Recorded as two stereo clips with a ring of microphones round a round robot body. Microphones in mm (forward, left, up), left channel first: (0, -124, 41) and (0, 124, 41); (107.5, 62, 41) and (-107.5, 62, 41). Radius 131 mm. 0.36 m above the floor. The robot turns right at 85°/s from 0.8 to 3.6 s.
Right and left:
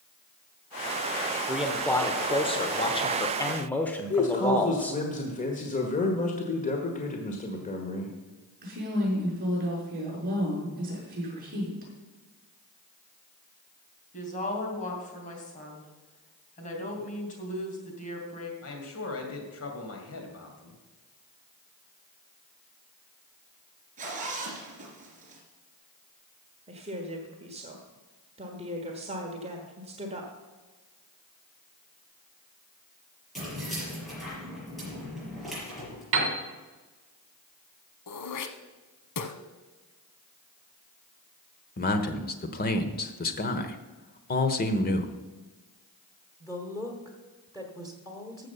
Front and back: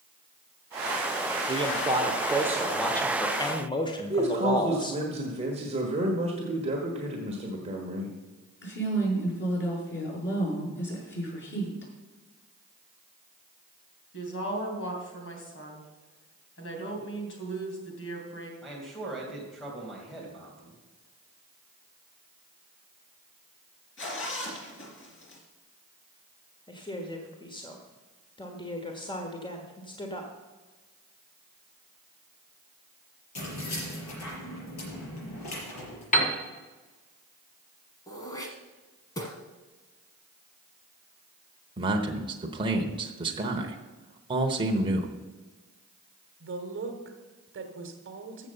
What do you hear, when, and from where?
1.5 s a man speaking: 165° left, 1.0 m; by 5.0 s 15° right, 1.0 m
4.1 s a man speaking: 135° right, 1.4 m
8.6 s a woman speaking: 35° left, 6 m
14.1 s a woman speaking: 30° right, 3 m
18.6 s a man speaking: 90° right, 3 m
24.0 s a zipper: 30° left, 3 m
26.7 s a woman speaking: 50° left, 1.5 m
33.4 s keys jangling: straight ahead, 6 m
36.1 s a piano: 50° left, 2.5 m
38.1 s throat clearing: 75° right, 1.2 m
41.8 s a man speaking: 120° right, 1.0 m
46.4 s a woman speaking: 165° right, 1.4 m